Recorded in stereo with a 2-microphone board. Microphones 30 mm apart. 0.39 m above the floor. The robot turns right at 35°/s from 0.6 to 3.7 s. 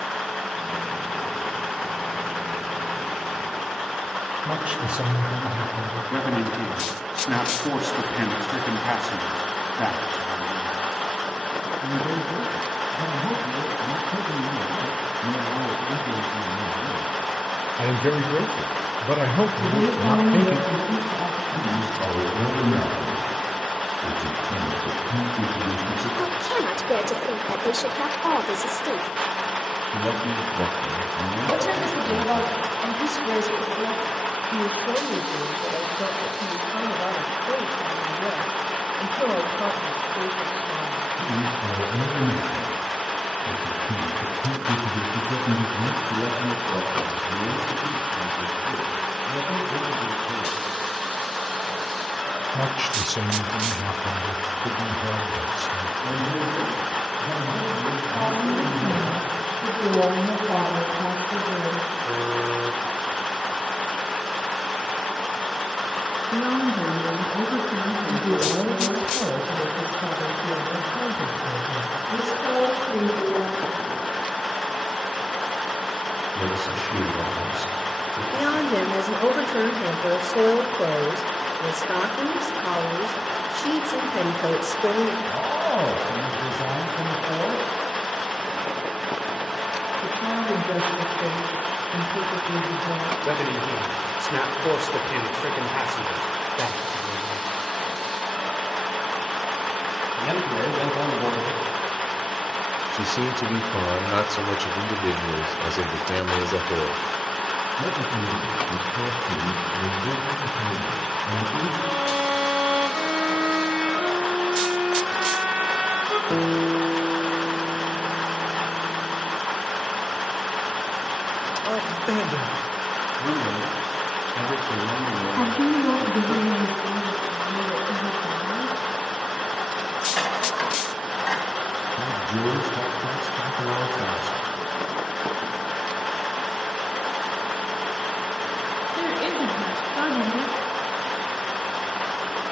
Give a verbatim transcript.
Much the same thing happened. Devon and King Snap forced the panic-stricken passenger back to her room. And they did. And I hope you're not taking me away. No, I was thinking of you. I am very grateful, but I hope you will not think it. These are early matters. I cannot bear to think that they should have all this estate. Let me reflect on it. What time is the day like? And who squares it with love? You told me that I felt that he was kind of out of place on my way, until I thought his face was strong. These are early matters. Much the same thing happened with Piggy Hardbits. Beyond him is an overturned hamper of soiled clothes, with stockings, collars, sheets, and petticoats spilling in. Oh, design from the floor? The child adjusts his face and perfectly designed. Devon and King Snap forced the panic-stricken passengers back to the room. The Emperor went on board. She seemed to be fond not so much of individuals as of the family as a whole. Abandoned. Have you not given me yours that comes half an hour fast. There isn't much fun in it.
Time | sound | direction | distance
4.5 | a man speaking | 40° right (ahead or behind) | 1.9 m
6.1 | a man speaking | 20° left (ahead or behind) | 2 m
11.8 | a man speaking | 45° right (ahead or behind) | 2.5 m
17.8 | a man speaking | 45° left (ahead or behind) | 1.1 m
19.6 | a woman speaking | 20° left (ahead or behind) | 2.5 m
21.5 | a man speaking | 20° left (ahead or behind) | 6.5 m
26.2 | a woman speaking | 5° left (ahead or behind) | 0.8 m
29.9 | a man speaking | 40° right (ahead or behind) | 2.0 m
31.5 | a woman speaking | 25° left (ahead or behind) | 3.5 m
34.5 | a woman speaking | 45° left (ahead or behind) | 1.7 m
41.2 | a man speaking | 55° left (ahead or behind) | 5 m
46.1 | a man speaking | 55° right (ahead or behind) | 7 m
52.5 | a man speaking | 25° left (ahead or behind) | 1.6 m
56.0 | a man speaking | 45° left (ahead or behind) | 9.5 m
58.1 | a woman speaking | 70° right (ahead or behind) | 9.5 m
62.0 | typing on a keyboard | 35° right (ahead or behind) | 1.0 m
66.3 | a woman speaking | 75° right (ahead or behind) | 3.5 m
68.1 | a woman speaking | 50° right (ahead or behind) | 1.9 m
72.1 | a woman speaking | 5° right (ahead or behind) | 7 m
76.3 | a man speaking | 15° right (ahead or behind) | 9.5 m
78.3 | a woman speaking | 10° left (ahead or behind) | 1.3 m
85.2 | a man speaking | 10° right (ahead or behind) | 2 m
90.0 | a woman speaking | 65° right (ahead or behind) | 5 m
93.2 | a man speaking | 15° right (ahead or behind) | 1.6 m
100.2 | a man speaking | 25° left (ahead or behind) | 3 m
102.9 | a man speaking | centre (ahead or behind) | 0.8 m
107.8 | a man speaking | 70° left (ahead or behind) | 4.5 m
111.8 | a violin | 50° right (ahead or behind) | 1.4 m
116.3 | a guitar | 15° right (ahead or behind) | 0.6 m
121.7 | a man speaking | centre (ahead or behind) | 1.2 m
123.2 | a man speaking | 55° right (ahead or behind) | 3.5 m
125.4 | a woman speaking | 50° left (ahead or behind) | 3 m
130.1 | a rattle | 25° left (ahead or behind) | 2 m
132.0 | a man speaking | 15° left (ahead or behind) | 2.5 m
139.0 | a woman speaking | 45° right (ahead or behind) | 2.5 m